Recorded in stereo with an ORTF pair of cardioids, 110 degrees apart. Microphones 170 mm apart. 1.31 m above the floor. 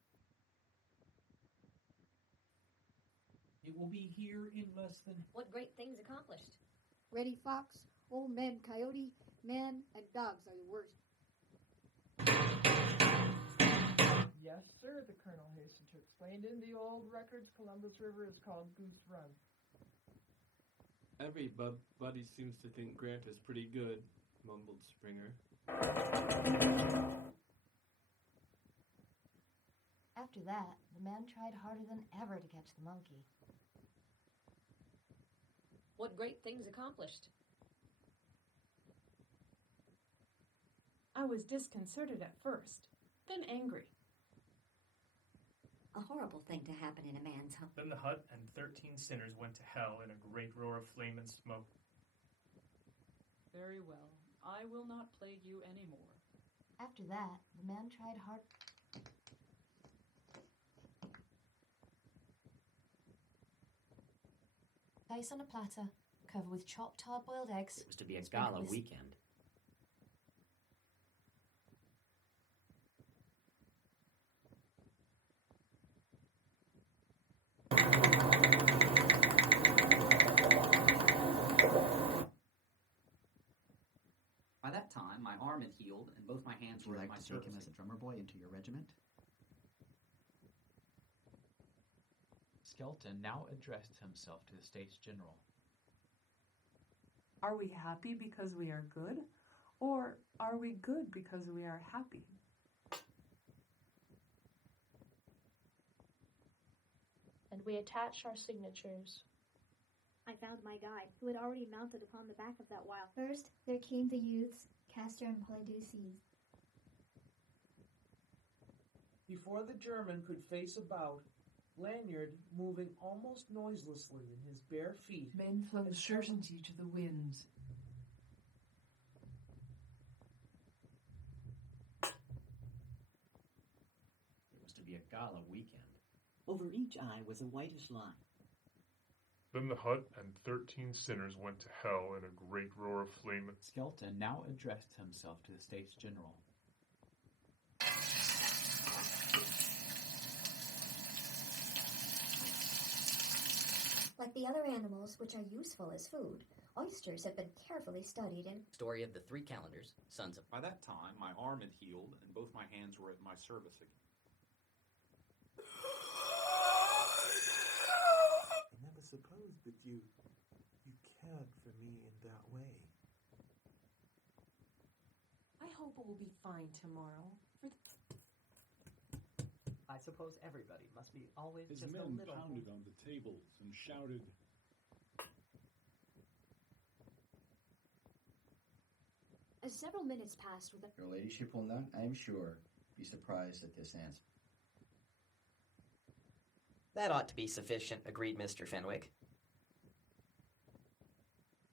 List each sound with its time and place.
3.6 s a man speaking: 60° right, 0.9 m
5.3 s a woman speaking: 5° left, 0.6 m
7.1 s a woman speaking: 20° right, 0.5 m
12.2 s hammering: 35° right, 0.7 m
14.3 s a woman speaking: 10° right, 0.8 m
21.2 s a man speaking: 50° right, 0.6 m
25.7 s knocking: 15° left, 0.5 m
30.2 s a woman speaking: 5° right, 0.8 m
36.0 s a woman speaking: 30° right, 0.7 m
41.1 s a woman speaking: 30° right, 0.7 m
45.9 s a woman speaking: 65° right, 0.7 m
47.8 s a man speaking: 60° right, 0.8 m
53.5 s a woman speaking: 30° right, 0.7 m
56.8 s a woman speaking: 5° left, 0.9 m
58.5 s a crack: 20° right, 0.8 m
65.1 s a woman speaking: straight ahead, 0.9 m
67.8 s a man speaking: 60° right, 0.6 m
77.7 s typing on a keyboard: 35° right, 0.7 m
84.6 s a man speaking: 70° right, 1.0 m
86.7 s a man speaking: 5° left, 0.9 m
92.7 s a man speaking: 5° left, 0.8 m
97.4 s a woman speaking: 15° left, 0.6 m
102.9 s a snare drum: 5° left, 0.6 m
107.5 s a woman speaking: 5° right, 0.7 m
110.3 s a woman speaking: 10° right, 0.5 m
113.2 s a woman speaking: 60° right, 0.9 m
119.3 s a woman speaking: 40° right, 0.7 m
125.3 s a woman speaking: 65° right, 1.0 m
127.6 s an explosion: 65° right, 0.9 m
132.0 s a snare drum: 15° left, 0.6 m
134.5 s a man speaking: 70° right, 0.9 m
136.5 s a man speaking: 35° right, 0.5 m
139.5 s a man speaking: 5° right, 0.7 m
143.6 s a man speaking: 35° left, 0.5 m
147.8 s frying: 70° right, 1.0 m
154.2 s a woman speaking: 20° right, 0.7 m
158.7 s a man speaking: straight ahead, 0.6 m
160.5 s a man speaking: 50° right, 0.7 m
165.6 s breathing: 20° left, 0.6 m
168.7 s a man speaking: 15° right, 0.6 m
175.6 s a woman speaking: 30° right, 0.8 m
177.8 s tape being pulled: 10° right, 0.7 m
179.9 s a man speaking: 5° left, 0.6 m
181.7 s a man speaking: 55° right, 0.5 m
185.2 s a snare drum: 10° left, 0.5 m
189.6 s a woman speaking: 25° right, 0.6 m
191.0 s a man speaking: 70° right, 0.9 m
196.9 s a man speaking: straight ahead, 0.7 m